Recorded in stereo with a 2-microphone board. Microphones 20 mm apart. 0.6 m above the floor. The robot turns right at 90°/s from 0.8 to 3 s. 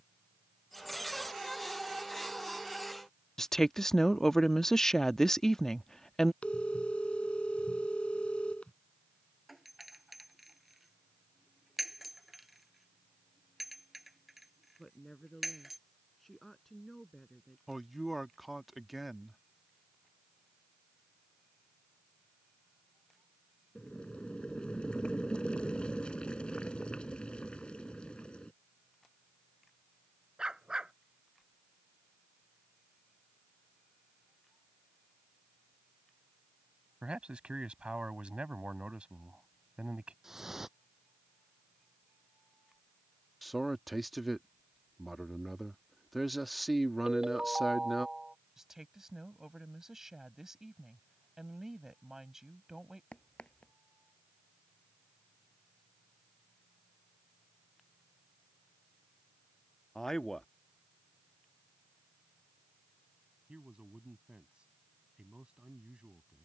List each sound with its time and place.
3.4 s a woman speaking: 25° left (ahead or behind)
6.4 s a phone ringing: 80° left
9.5 s a doorbell: 5° right (ahead or behind)
14.8 s a woman speaking: 15° left (ahead or behind)
17.7 s a man speaking: centre (ahead or behind)
23.8 s boiling: 55° left (ahead or behind)
30.4 s a dog barking: 45° right (ahead or behind)
37.0 s a man speaking: 70° right (ahead or behind)
40.2 s dripping: 20° right (ahead or behind)
43.4 s a man speaking: 5° left (ahead or behind)
47.1 s a ringtone: 40° right (ahead or behind)
48.6 s a woman speaking: 25° right (ahead or behind)
53.1 s a crack: 80° left
60.0 s a man speaking: 30° left (ahead or behind)
63.5 s a man speaking: 60° right (ahead or behind)